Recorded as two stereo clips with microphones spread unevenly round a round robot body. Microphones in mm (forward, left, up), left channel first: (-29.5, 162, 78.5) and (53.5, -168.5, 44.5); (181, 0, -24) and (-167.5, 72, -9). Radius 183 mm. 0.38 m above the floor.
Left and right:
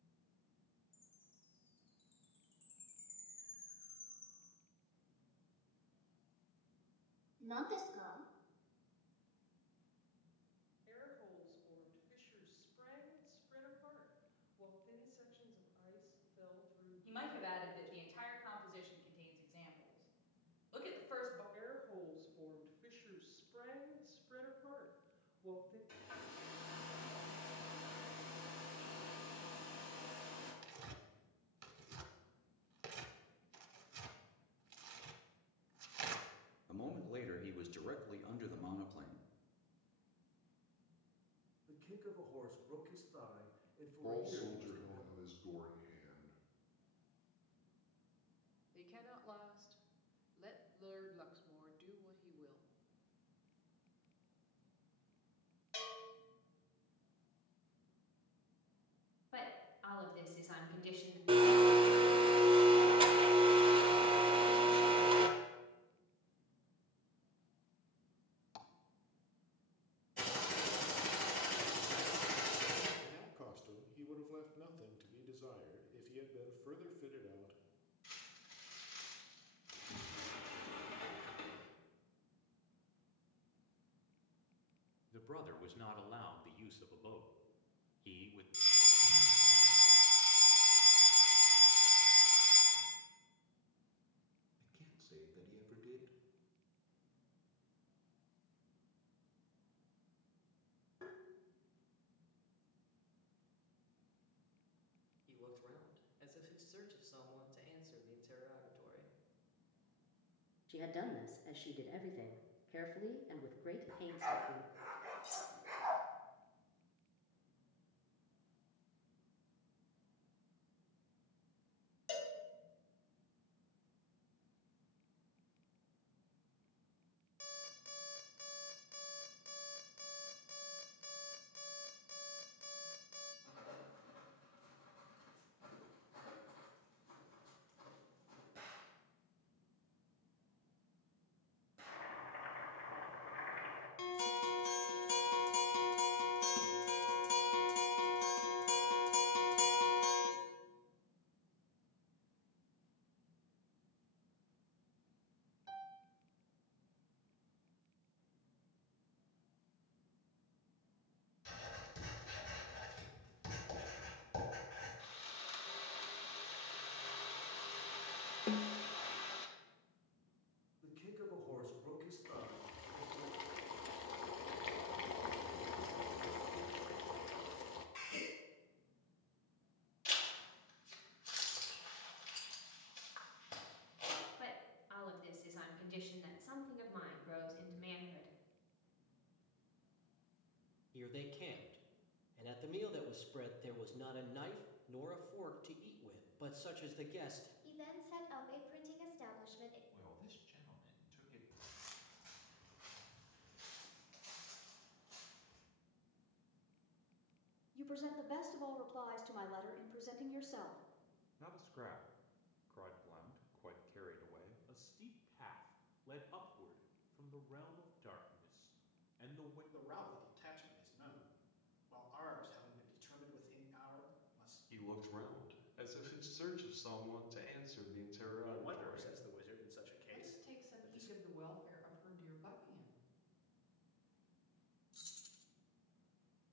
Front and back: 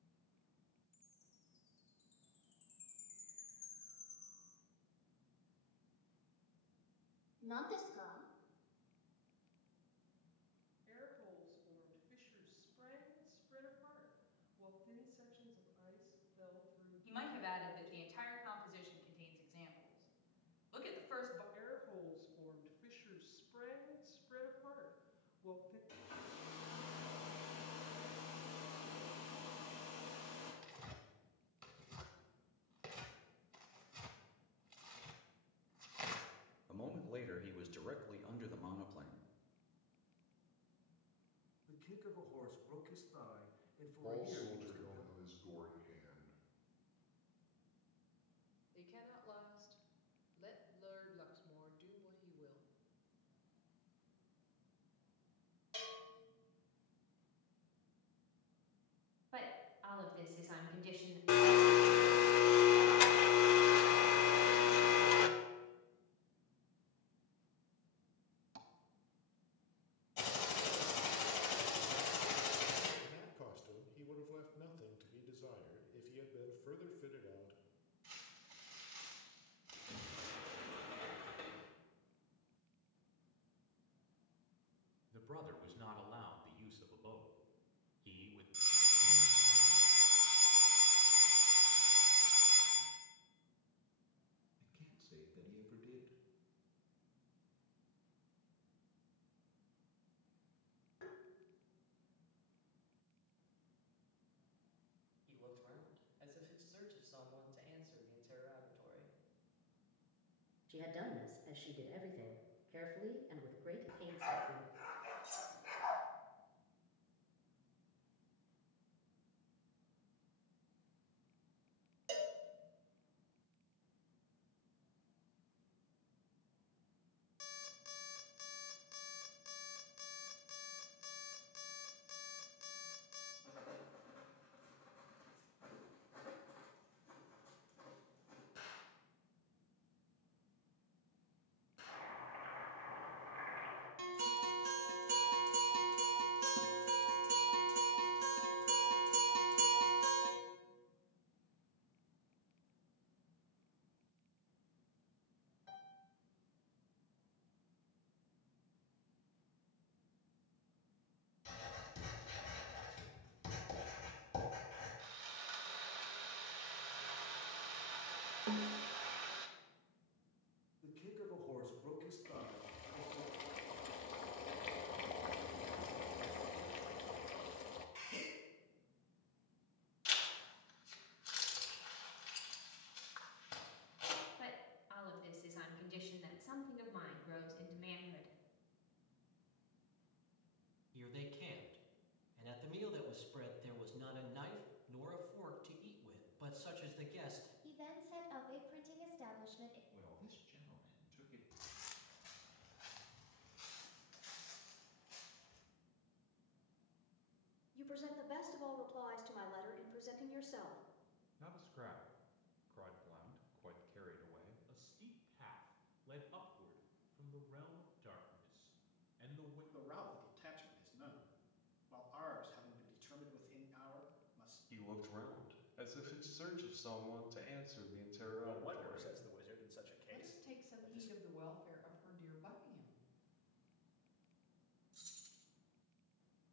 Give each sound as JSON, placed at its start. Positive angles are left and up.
{"t": 0.9, "sound": "a chime", "azimuth_deg": 50, "distance_m": 1.5}
{"t": 7.4, "sound": "a woman speaking", "azimuth_deg": -55, "distance_m": 0.9}
{"t": 10.9, "sound": "a woman speaking", "azimuth_deg": 100, "distance_m": 2.5}
{"t": 17.0, "sound": "a woman speaking", "azimuth_deg": 30, "distance_m": 2.5}
{"t": 21.5, "sound": "a woman speaking", "azimuth_deg": 5, "distance_m": 2.5}
{"t": 25.9, "sound": "a hair dryer", "azimuth_deg": 60, "distance_m": 3.0}
{"t": 30.6, "sound": "tearing paper", "azimuth_deg": -120, "distance_m": 0.6}
{"t": 36.7, "sound": "a man speaking", "azimuth_deg": 70, "distance_m": 0.9}
{"t": 41.7, "sound": "a man speaking", "azimuth_deg": 0, "distance_m": 1.9}
{"t": 44.0, "sound": "a man speaking", "azimuth_deg": 80, "distance_m": 1.1}
{"t": 48.7, "sound": "a woman speaking", "azimuth_deg": -10, "distance_m": 0.9}
{"t": 55.7, "sound": "a bell", "azimuth_deg": 95, "distance_m": 3.0}
{"t": 59.3, "sound": "a woman speaking", "azimuth_deg": 160, "distance_m": 2.0}
{"t": 61.3, "sound": "a blender", "azimuth_deg": -10, "distance_m": 0.6}
{"t": 68.5, "sound": "tapping", "azimuth_deg": 115, "distance_m": 0.6}
{"t": 70.2, "sound": "typing on a keyboard", "azimuth_deg": 15, "distance_m": 3.0}
{"t": 73.0, "sound": "a man speaking", "azimuth_deg": 5, "distance_m": 1.0}
{"t": 78.0, "sound": "crumpling", "azimuth_deg": 150, "distance_m": 2.0}
{"t": 79.7, "sound": "a sliding door", "azimuth_deg": 100, "distance_m": 1.6}
{"t": 85.1, "sound": "a man speaking", "azimuth_deg": 140, "distance_m": 0.9}
{"t": 88.5, "sound": "a fire alarm", "azimuth_deg": -165, "distance_m": 2.5}
{"t": 94.6, "sound": "a man speaking", "azimuth_deg": -140, "distance_m": 1.3}
{"t": 101.0, "sound": "tapping", "azimuth_deg": -5, "distance_m": 2.0}
{"t": 105.3, "sound": "a man speaking", "azimuth_deg": 165, "distance_m": 1.6}
{"t": 110.7, "sound": "a woman speaking", "azimuth_deg": 130, "distance_m": 0.8}
{"t": 113.9, "sound": "a dog barking", "azimuth_deg": 5, "distance_m": 2.5}
{"t": 115.2, "sound": "cutlery clinking", "azimuth_deg": 80, "distance_m": 1.1}
{"t": 122.1, "sound": "a cowbell", "azimuth_deg": 165, "distance_m": 1.0}
{"t": 127.4, "sound": "an alarm clock", "azimuth_deg": 15, "distance_m": 0.8}
{"t": 133.4, "sound": "writing", "azimuth_deg": 75, "distance_m": 3.0}
{"t": 138.6, "sound": "a gunshot", "azimuth_deg": -15, "distance_m": 1.2}
{"t": 141.9, "sound": "chopping", "azimuth_deg": 125, "distance_m": 3.0}
{"t": 144.0, "sound": "a guitar", "azimuth_deg": 140, "distance_m": 1.1}
{"t": 155.7, "sound": "a piano", "azimuth_deg": -110, "distance_m": 0.9}
{"t": 161.4, "sound": "writing", "azimuth_deg": 55, "distance_m": 3.5}
{"t": 165.0, "sound": "sawing", "azimuth_deg": 180, "distance_m": 0.7}
{"t": 168.5, "sound": "a snare drum", "azimuth_deg": 170, "distance_m": 0.7}
{"t": 170.8, "sound": "a man speaking", "azimuth_deg": 60, "distance_m": 2.5}
{"t": 172.2, "sound": "boiling", "azimuth_deg": 55, "distance_m": 0.8}
{"t": 177.9, "sound": "a gasp", "azimuth_deg": 100, "distance_m": 2.5}
{"t": 180.1, "sound": "a zipper", "azimuth_deg": 35, "distance_m": 1.5}
{"t": 184.4, "sound": "a woman speaking", "azimuth_deg": 45, "distance_m": 2.5}
{"t": 190.9, "sound": "a man speaking", "azimuth_deg": 170, "distance_m": 1.0}
{"t": 197.6, "sound": "a woman speaking", "azimuth_deg": 95, "distance_m": 1.7}
{"t": 199.9, "sound": "a man speaking", "azimuth_deg": 105, "distance_m": 2.5}
{"t": 201.5, "sound": "footsteps", "azimuth_deg": 25, "distance_m": 0.8}
{"t": 207.8, "sound": "a woman speaking", "azimuth_deg": 35, "distance_m": 1.0}
{"t": 211.4, "sound": "a man speaking", "azimuth_deg": -170, "distance_m": 0.9}
{"t": 214.7, "sound": "a man speaking", "azimuth_deg": -175, "distance_m": 0.8}
{"t": 219.7, "sound": "a man speaking", "azimuth_deg": 80, "distance_m": 3.0}
{"t": 224.7, "sound": "a man speaking", "azimuth_deg": 70, "distance_m": 1.5}
{"t": 228.4, "sound": "a man speaking", "azimuth_deg": 60, "distance_m": 1.3}
{"t": 230.1, "sound": "a woman speaking", "azimuth_deg": 55, "distance_m": 3.0}
{"t": 234.9, "sound": "keys jangling", "azimuth_deg": 180, "distance_m": 0.7}